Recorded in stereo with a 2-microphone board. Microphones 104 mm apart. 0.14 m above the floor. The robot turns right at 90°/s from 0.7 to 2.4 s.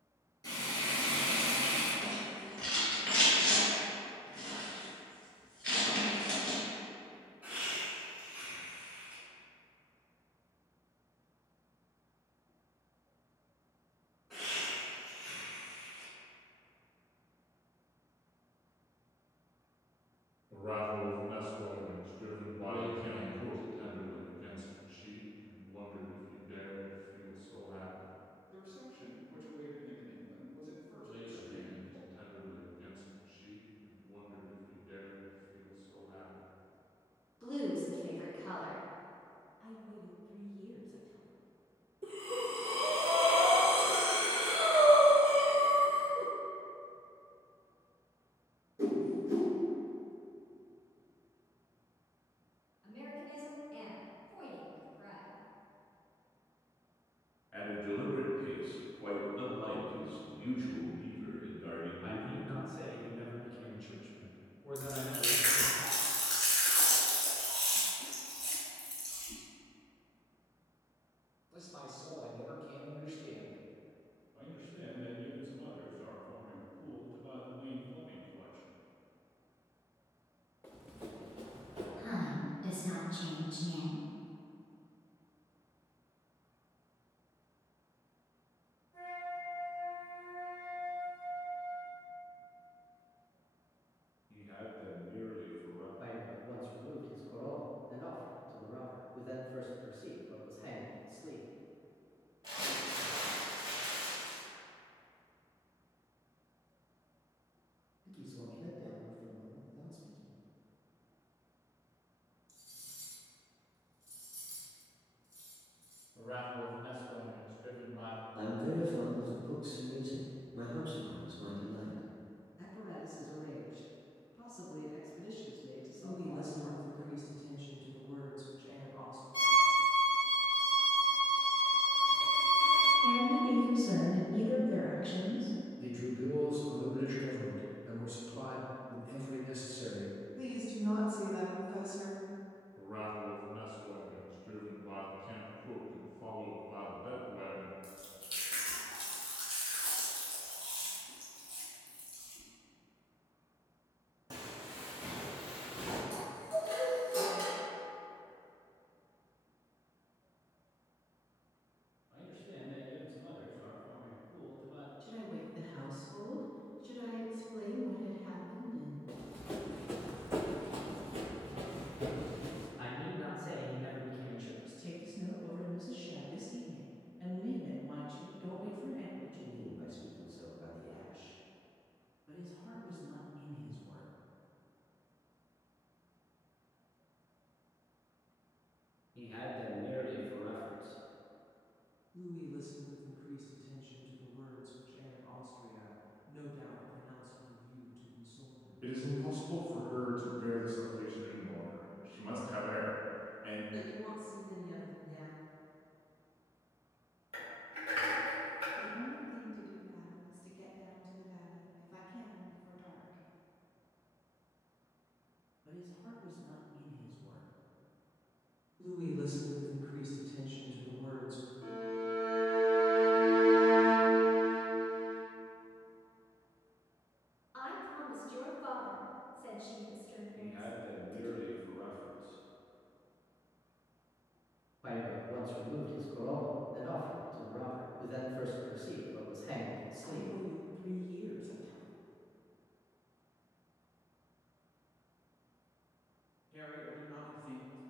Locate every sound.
0.4 s frying: 50° left, 1.7 m; by 1.9 s 160° left, 1.7 m
2.0 s a rattle: 35° left (ahead or behind), 1.6 m; by 6.6 s 10° left (ahead or behind), 1.6 m
7.4 s laughter: 15° right (ahead or behind), 1.0 m
14.3 s laughter: centre (ahead or behind), 1.6 m
20.5 s a man speaking: 40° right (ahead or behind), 1.9 m
22.6 s a man speaking: 10° left (ahead or behind), 1.1 m
28.5 s a man speaking: 20° right (ahead or behind), 1.2 m
31.0 s a man speaking: 10° right (ahead or behind), 2.0 m
37.4 s a woman speaking: 15° left (ahead or behind), 1.7 m
39.6 s a woman speaking: 5° left (ahead or behind), 1.7 m
42.0 s breathing: 75° right (ahead or behind), 0.7 m
48.8 s a whoosh: 30° right (ahead or behind), 0.8 m
52.8 s a woman speaking: 10° left (ahead or behind), 1.2 m
57.5 s a man speaking: 15° left (ahead or behind), 1.5 m
62.0 s a man speaking: centre (ahead or behind), 1.1 m
64.8 s chewing: 5° left (ahead or behind), 1.2 m
71.5 s a man speaking: 5° right (ahead or behind), 1.1 m
74.3 s a man speaking: 25° right (ahead or behind), 2.0 m
80.6 s running footsteps: 20° left (ahead or behind), 0.8 m; by 81.9 s 75° right (ahead or behind), 1.6 m
82.0 s a woman speaking: 10° left (ahead or behind), 1.8 m
88.9 s a flute: 25° left (ahead or behind), 1.1 m
94.3 s a man speaking: 25° left (ahead or behind), 1.2 m
96.0 s a man speaking: 25° right (ahead or behind), 1.7 m
102.4 s crumpling: 45° right (ahead or behind), 1.7 m
108.0 s a man speaking: centre (ahead or behind), 1.2 m
112.5 s cutlery clinking: 30° right (ahead or behind), 0.7 m
116.2 s a man speaking: 40° right (ahead or behind), 2.0 m
118.3 s a man speaking: 40° right (ahead or behind), 1.6 m
122.6 s a man speaking: 30° left (ahead or behind), 1.2 m
126.0 s a woman speaking: 35° right (ahead or behind), 1.5 m
129.3 s a violin: 15° right (ahead or behind), 1.7 m
133.0 s a woman speaking: 10° left (ahead or behind), 1.1 m
135.8 s a man speaking: 25° right (ahead or behind), 1.1 m
140.4 s a woman speaking: 10° right (ahead or behind), 1.2 m
142.8 s a man speaking: 10° right (ahead or behind), 1.4 m
147.8 s chewing: 55° right (ahead or behind), 1.0 m
154.3 s footsteps: 40° right (ahead or behind), 0.5 m; by 156.0 s 10° right (ahead or behind), 1.4 m
156.1 s a chime: 20° left (ahead or behind), 1.4 m
162.1 s a man speaking: 25° right (ahead or behind), 1.8 m
165.0 s a woman speaking: 10° left (ahead or behind), 1.8 m
169.1 s running footsteps: 25° left (ahead or behind), 0.9 m; by 172.7 s 85° right, 1.5 m
172.8 s a man speaking: 15° right (ahead or behind), 1.9 m
174.7 s a woman speaking: 5° left (ahead or behind), 1.8 m
179.2 s a man speaking: 15° right (ahead or behind), 1.5 m
182.3 s a man speaking: 15° right (ahead or behind), 1.2 m
189.2 s a man speaking: 25° left (ahead or behind), 1.1 m
192.1 s a woman speaking: 25° left (ahead or behind), 1.2 m
198.8 s a man speaking: 15° right (ahead or behind), 1.4 m
203.7 s a woman speaking: 20° left (ahead or behind), 1.0 m
207.3 s typing on a keyboard: 70° right (ahead or behind), 1.9 m
208.8 s a woman speaking: 20° left (ahead or behind), 1.3 m
215.7 s a man speaking: 15° right (ahead or behind), 1.2 m
218.8 s a woman speaking: 15° right (ahead or behind), 1.9 m
221.6 s a violin: 30° right (ahead or behind), 1.7 m
227.5 s a woman speaking: 15° left (ahead or behind), 1.1 m
230.4 s a man speaking: 20° left (ahead or behind), 1.5 m
234.8 s a man speaking: 5° left (ahead or behind), 2.0 m
240.0 s a woman speaking: 25° right (ahead or behind), 1.1 m
246.5 s a woman speaking: 10° left (ahead or behind), 1.3 m